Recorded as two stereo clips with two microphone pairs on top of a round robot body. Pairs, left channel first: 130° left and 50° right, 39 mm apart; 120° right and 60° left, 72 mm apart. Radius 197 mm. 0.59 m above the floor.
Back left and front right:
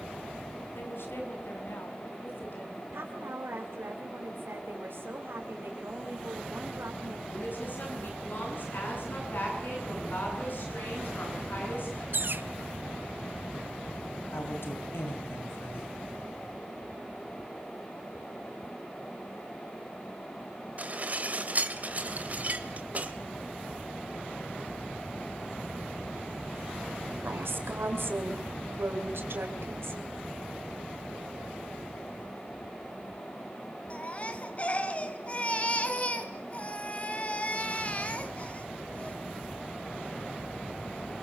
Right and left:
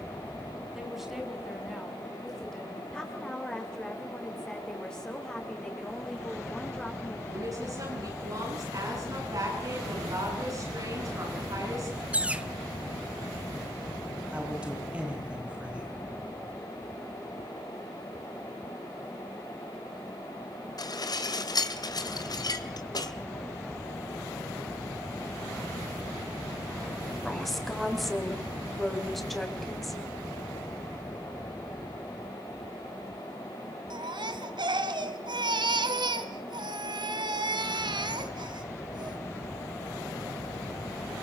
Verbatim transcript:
They were stabled there now, with the dead. Half an hour after everyone had said they were so happy they could only hold one drop in the Missus Mom's asthma, backache, and loudness strains, bronchitis. I will do anything for you. From Wisconsin, Rose Judkins.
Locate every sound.
0.8 s a woman speaking: 140° left, 5.5 m; by 2.8 s 155° left, 6 m
2.9 s a woman speaking: 45° right, 3.5 m
7.3 s a woman speaking: 100° left, 10 m
12.1 s a bird: 20° right, 1.1 m
14.3 s a woman speaking: 135° left, 5 m
20.8 s dishes clattering: 95° right, 2.5 m
27.2 s a woman speaking: 35° right, 4 m
33.9 s a baby crying: 75° left, 1.3 m